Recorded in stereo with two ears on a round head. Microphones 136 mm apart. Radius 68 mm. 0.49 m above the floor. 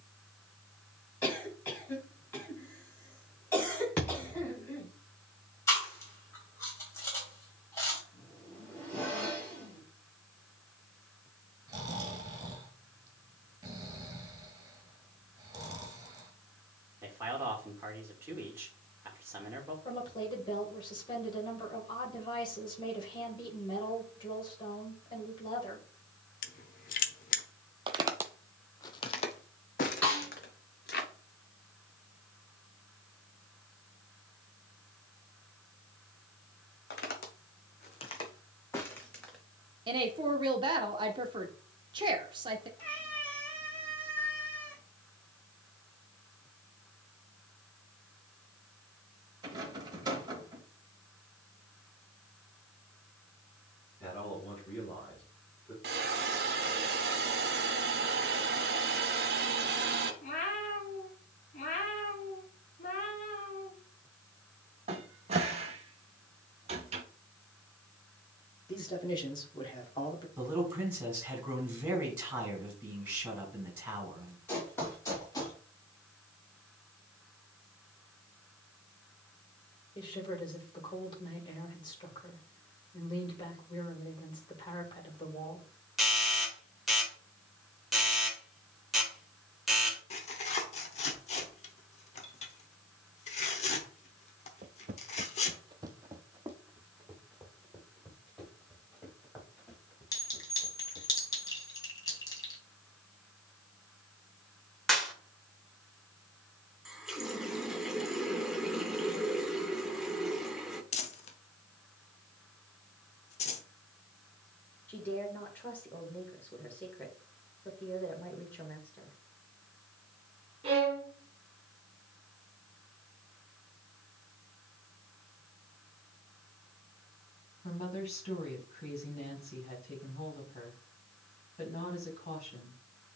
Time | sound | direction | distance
1.2 | a cough | 15° left (ahead or behind) | 3.5 m
4.0 | a thud | 5° left (ahead or behind) | 3.5 m
5.7 | chewing | 20° left (ahead or behind) | 3 m
8.1 | a zipper | 10° left (ahead or behind) | 2.5 m
11.7 | snoring | 25° right (ahead or behind) | 1.8 m
17.0 | a man speaking | 15° right (ahead or behind) | 1.6 m
19.9 | a woman speaking | 30° left (ahead or behind) | 2 m
26.4 | crushing | 55° left (ahead or behind) | 0.7 m
27.9 | footsteps | 35° right (ahead or behind) | 0.6 m
30.0 | a snare drum | 10° left (ahead or behind) | 3.5 m
36.9 | footsteps | 70° left (ahead or behind) | 1.5 m
39.9 | a woman speaking | 30° right (ahead or behind) | 1.1 m
42.8 | a cat meowing | 10° left (ahead or behind) | 2.5 m
49.4 | a rattle | 30° right (ahead or behind) | 1.5 m
54.0 | a man speaking | 10° left (ahead or behind) | 4 m
55.8 | a hiss | 75° right (ahead or behind) | 1.1 m
60.2 | a cat meowing | 55° left (ahead or behind) | 1.8 m
64.9 | a cupboard door | 40° right (ahead or behind) | 0.8 m
68.7 | a man speaking | 30° left (ahead or behind) | 1.4 m
70.4 | a man speaking | 10° right (ahead or behind) | 2.5 m
74.5 | running footsteps | 15° left (ahead or behind) | 4 m
80.0 | a woman speaking | 30° left (ahead or behind) | 2 m
86.0 | a doorbell | centre (ahead or behind) | 1.7 m
90.1 | tearing paper | 45° left (ahead or behind) | 1.1 m
94.6 | footsteps | 55° right (ahead or behind) | 0.8 m
100.1 | a clink | 25° left (ahead or behind) | 2 m
104.9 | a clap | centre (ahead or behind) | 1.5 m
106.8 | a running tap | 5° right (ahead or behind) | 0.8 m
110.9 | crumpling | 45° left (ahead or behind) | 0.8 m
114.9 | a woman speaking | 10° left (ahead or behind) | 1.8 m
120.6 | a violin | 40° right (ahead or behind) | 1.2 m
127.6 | a woman speaking | 45° left (ahead or behind) | 3 m